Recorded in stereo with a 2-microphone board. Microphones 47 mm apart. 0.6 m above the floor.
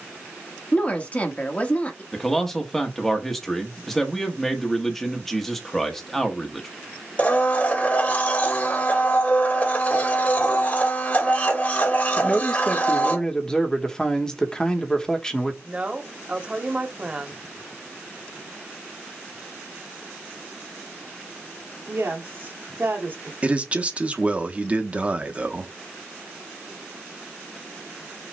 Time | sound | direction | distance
0.7 | a woman speaking | 30° left (ahead or behind) | 1.0 m
2.1 | a man speaking | 5° left (ahead or behind) | 0.8 m
7.2 | a blender | 35° left (ahead or behind) | 1.4 m
12.2 | a man speaking | 10° left (ahead or behind) | 1.0 m
15.6 | a woman speaking | 30° right (ahead or behind) | 1.0 m
21.9 | a woman speaking | 55° right (ahead or behind) | 1.9 m
23.4 | a man speaking | 30° right (ahead or behind) | 0.7 m